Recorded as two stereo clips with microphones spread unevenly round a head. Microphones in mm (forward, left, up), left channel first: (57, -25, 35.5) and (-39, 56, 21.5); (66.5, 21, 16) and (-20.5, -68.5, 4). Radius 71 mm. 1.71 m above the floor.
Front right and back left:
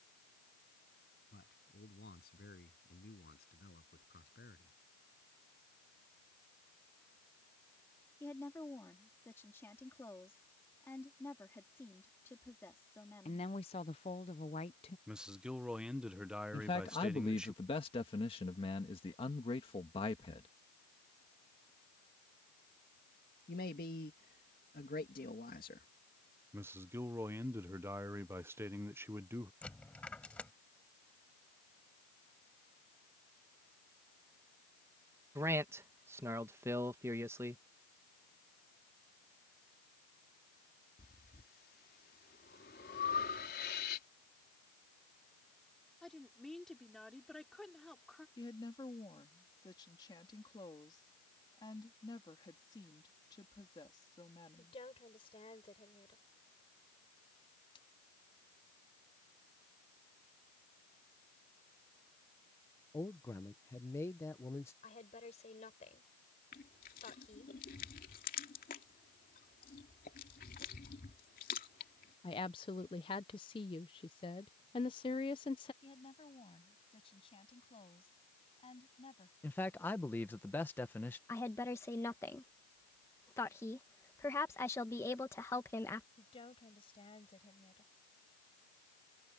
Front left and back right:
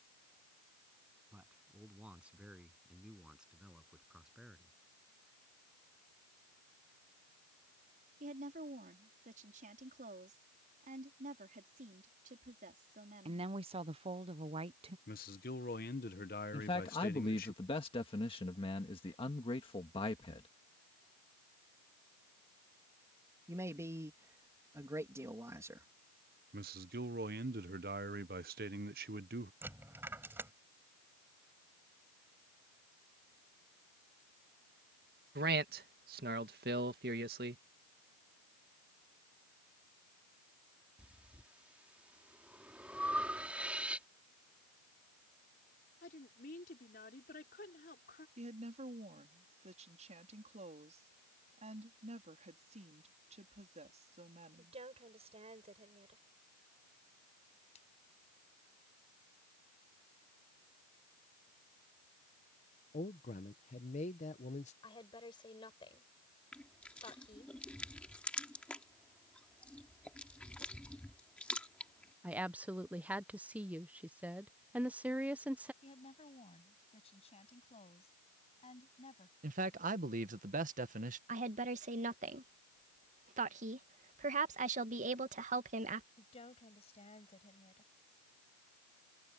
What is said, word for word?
But old wants vary and new wants develop with prosperity. He had never worn such enchanting clothes, and never had seemed to possess so many. And then we saw the fold of a white tomb. Missus Gilroy ended her diary by stating... In fact, I believe that the best definition of man is the ungrateful biped. You may be a great deal wiser. Missus Gilroy ended her diary by stating that she would do... Grant, snarled Phil furiously. I didn't mean to be naughty, but I couldn't help crying. He had never worn such enchanting clothes, and never had seemed to possess so many. You don't understand it, Henrietta. Old Grummet had made that woman's... I had better say nothing, thought he. I absolutely had to see you, she said, and the serious and... He had never worn such enchanting clothes, and never... In fact, I believe that the best definition... I had better say nothing, thought he. Perhaps I shall be able to help him after... You don't understand it, Henrietta.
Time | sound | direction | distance
1.3 | a man speaking | 55° right | ?
8.2 | a woman speaking | 115° right | ?
13.2 | a woman speaking | 90° right | ?
15.1 | a man speaking | 55° left | ?
16.5 | a man speaking | 5° left | ?
23.5 | a man speaking | 65° right | ?
26.5 | a man speaking | 145° right | ?
29.6 | a dropped coin | 80° right | ?
35.4 | a man speaking | 145° right | ?
41.0 | breathing | 50° right | ?
46.0 | a woman speaking | 45° left | ?
48.4 | a woman speaking | 100° right | ?
54.6 | a woman speaking | 95° right | ?
57.8 | a splash | 15° left | ?
62.9 | a man speaking | 25° left | ?
64.8 | a woman speaking | 5° right | ?
66.5 | crushing | 30° right | ?
72.2 | a woman speaking | 55° right | ?
75.8 | a woman speaking | 10° left | ?
79.4 | a man speaking | 115° right | ?
81.3 | a woman speaking | 110° right | ?
86.2 | a woman speaking | 10° left | ?